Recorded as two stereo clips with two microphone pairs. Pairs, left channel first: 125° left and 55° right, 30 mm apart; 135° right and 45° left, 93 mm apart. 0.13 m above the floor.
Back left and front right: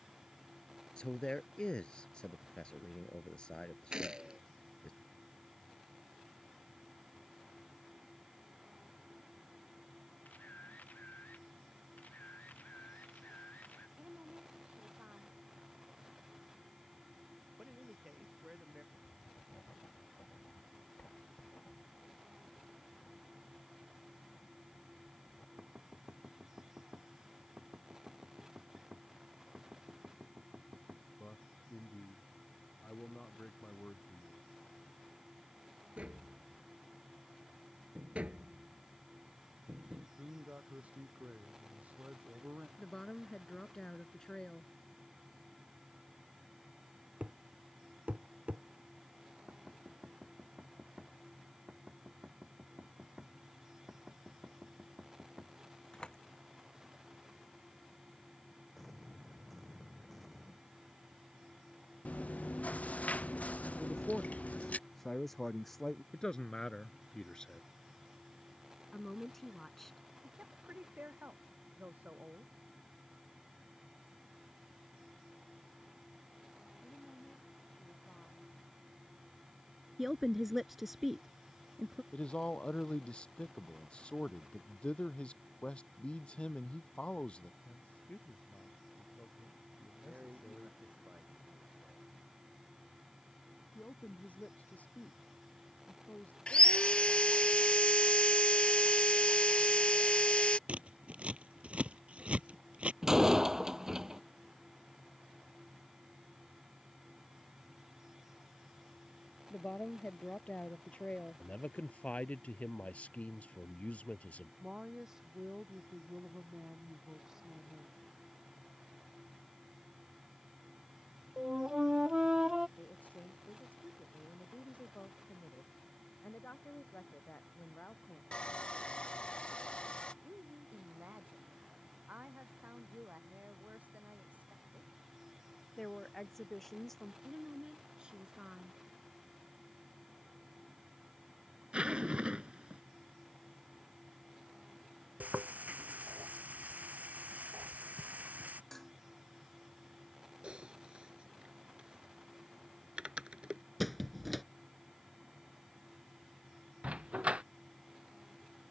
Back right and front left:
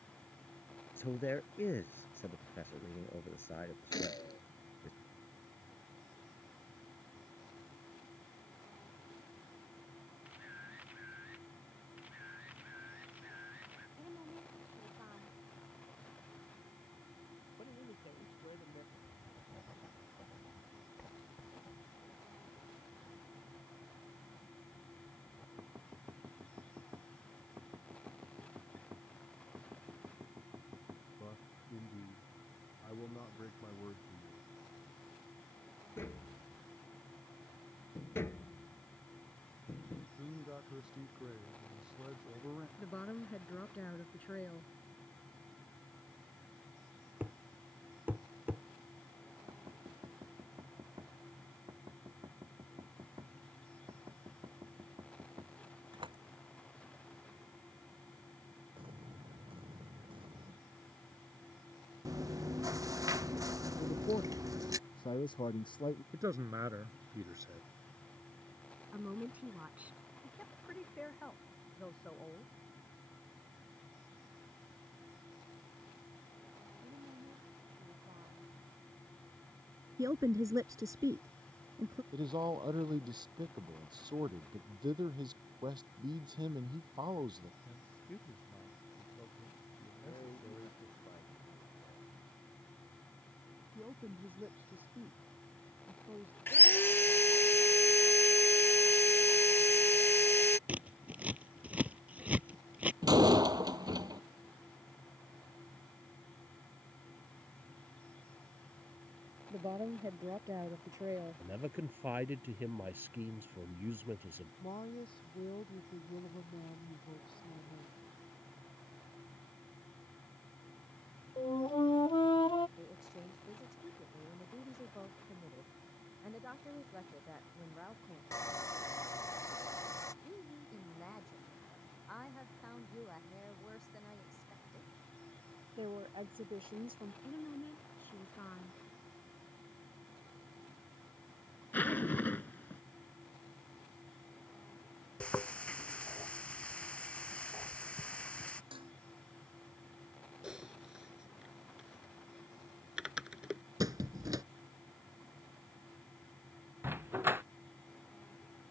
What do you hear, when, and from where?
1.0 s a man speaking: 165° left
3.9 s a gunshot: 110° right
10.2 s a camera shutter: 120° left
14.0 s a woman speaking: 20° right
17.6 s a man speaking: 125° right
18.9 s writing: 140° left
25.6 s knocking: 10° right
31.2 s a man speaking: 165° left
36.0 s tapping: 80° right
40.2 s a man speaking: 35° right
42.8 s a woman speaking: 165° left
47.2 s a thud: 25° right
49.5 s knocking: 5° left
55.9 s a door slam: 70° left
58.8 s an explosion: 35° left
62.0 s chewing: 95° left
63.8 s a man speaking: 155° right
66.1 s a man speaking: 70° left
68.9 s a woman speaking: 70° left
70.2 s a woman speaking: 55° right
76.8 s a woman speaking: 70° left
80.0 s a woman speaking: 25° left
82.1 s a man speaking: 75° left
87.7 s a man speaking: 150° left
90.0 s a man speaking: 100° right
93.8 s a woman speaking: 115° left
96.5 s sawing: 160° left
100.7 s scissors: 25° right
103.0 s a door slam: 10° left
109.5 s a woman speaking: 95° left
111.4 s a man speaking: 110° left
114.6 s a woman speaking: 130° right
121.4 s a flute: 115° right
122.8 s a woman speaking: 130° left
128.3 s sawing: 170° left
130.2 s a woman speaking: 50° right
135.8 s a woman speaking: 45° left
137.2 s a woman speaking: 80° right
141.7 s a zipper: 75° right
145.2 s frying: 55° right
148.7 s dishes clattering: 45° left
150.4 s typing on a keyboard: 30° right
153.8 s a squeak: 35° left
156.8 s a dog barking: 15° right